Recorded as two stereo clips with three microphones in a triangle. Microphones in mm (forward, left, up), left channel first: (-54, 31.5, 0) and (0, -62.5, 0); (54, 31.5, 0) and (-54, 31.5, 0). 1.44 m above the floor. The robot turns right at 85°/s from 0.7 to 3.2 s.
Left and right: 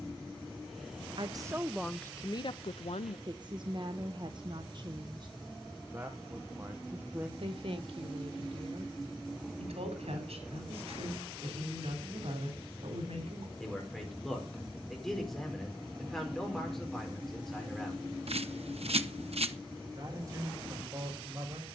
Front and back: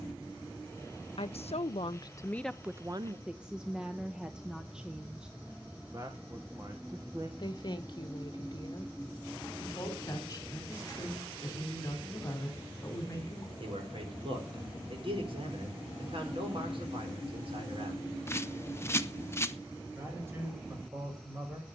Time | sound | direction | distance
1.2 | a woman speaking | 25° right | 0.6 m
3.3 | a woman speaking | 100° right | 0.8 m
5.9 | a man speaking | 125° right | 1.4 m
7.4 | a woman speaking | 40° right | 1.4 m
9.6 | a woman speaking | 55° right | 4.5 m
13.6 | a man speaking | 155° right | 5 m
18.3 | a bird | 65° right | 0.8 m
19.8 | a man speaking | 115° right | 6 m